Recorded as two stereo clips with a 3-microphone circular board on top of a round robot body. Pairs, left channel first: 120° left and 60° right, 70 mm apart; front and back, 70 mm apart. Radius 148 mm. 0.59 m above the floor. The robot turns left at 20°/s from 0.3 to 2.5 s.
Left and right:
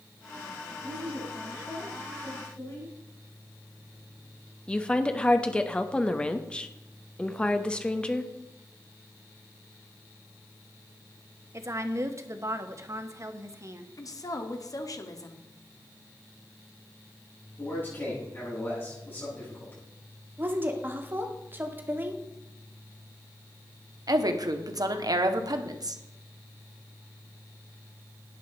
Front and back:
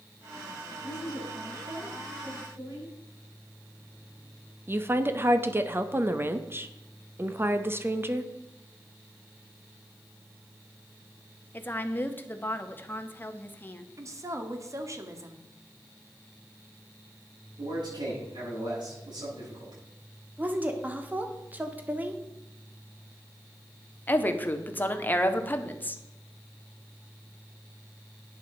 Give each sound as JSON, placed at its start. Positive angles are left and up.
{"t": 0.8, "sound": "a woman speaking", "azimuth_deg": -170, "distance_m": 6.5}
{"t": 4.7, "sound": "a woman speaking", "azimuth_deg": 180, "distance_m": 1.2}
{"t": 11.5, "sound": "a woman speaking", "azimuth_deg": -50, "distance_m": 1.4}
{"t": 14.0, "sound": "a woman speaking", "azimuth_deg": 140, "distance_m": 1.8}
{"t": 17.6, "sound": "a man speaking", "azimuth_deg": 180, "distance_m": 7.5}
{"t": 20.4, "sound": "a woman speaking", "azimuth_deg": -115, "distance_m": 2.0}
{"t": 24.1, "sound": "a woman speaking", "azimuth_deg": -60, "distance_m": 1.4}